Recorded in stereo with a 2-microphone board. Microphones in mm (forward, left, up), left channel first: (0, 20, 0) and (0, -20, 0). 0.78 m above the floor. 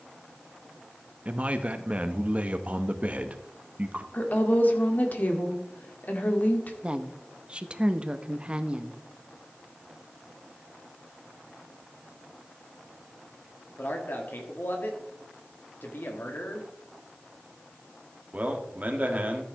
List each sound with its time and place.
1.2 s a man speaking: 35° right (ahead or behind), 0.7 m
4.1 s a woman speaking: 50° left (ahead or behind), 2 m
6.8 s a woman speaking: 25° right (ahead or behind), 0.8 m
13.8 s a man speaking: 60° left (ahead or behind), 1.9 m
18.3 s a man speaking: 40° right (ahead or behind), 1.9 m